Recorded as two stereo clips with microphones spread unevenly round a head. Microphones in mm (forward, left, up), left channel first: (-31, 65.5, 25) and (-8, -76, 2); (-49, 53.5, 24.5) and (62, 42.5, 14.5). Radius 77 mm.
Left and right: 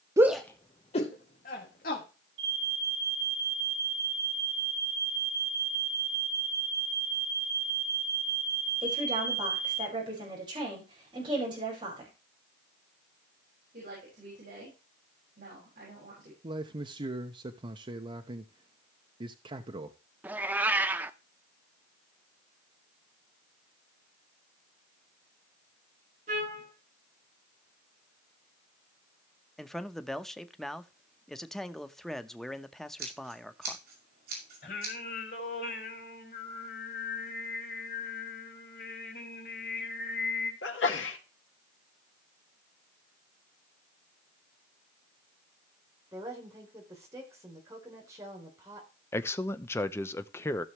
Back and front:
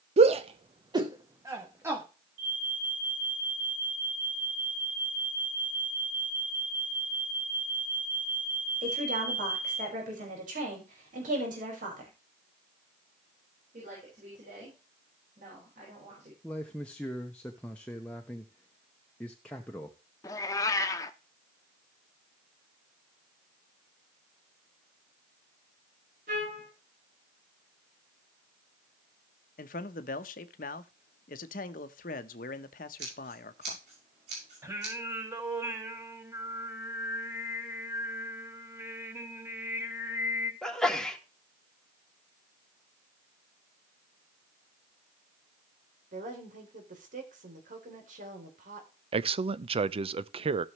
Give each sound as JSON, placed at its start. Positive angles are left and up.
{"t": 0.2, "sound": "a shout", "azimuth_deg": -20, "distance_m": 0.7}
{"t": 2.4, "sound": "an alarm", "azimuth_deg": -65, "distance_m": 4.0}
{"t": 8.8, "sound": "a woman speaking", "azimuth_deg": -15, "distance_m": 5.5}
{"t": 13.7, "sound": "a woman speaking", "azimuth_deg": -40, "distance_m": 7.5}
{"t": 16.4, "sound": "a man speaking", "azimuth_deg": -105, "distance_m": 0.9}
{"t": 20.2, "sound": "a cat meowing", "azimuth_deg": -165, "distance_m": 0.6}
{"t": 26.3, "sound": "a trumpet", "azimuth_deg": -30, "distance_m": 6.5}
{"t": 29.6, "sound": "a man speaking", "azimuth_deg": -175, "distance_m": 0.8}
{"t": 33.0, "sound": "scissors", "azimuth_deg": -50, "distance_m": 6.5}
{"t": 34.6, "sound": "singing", "azimuth_deg": 60, "distance_m": 5.5}
{"t": 40.6, "sound": "a sneeze", "azimuth_deg": 90, "distance_m": 3.0}
{"t": 46.1, "sound": "a woman speaking", "azimuth_deg": -10, "distance_m": 3.5}
{"t": 49.1, "sound": "a man speaking", "azimuth_deg": 20, "distance_m": 0.6}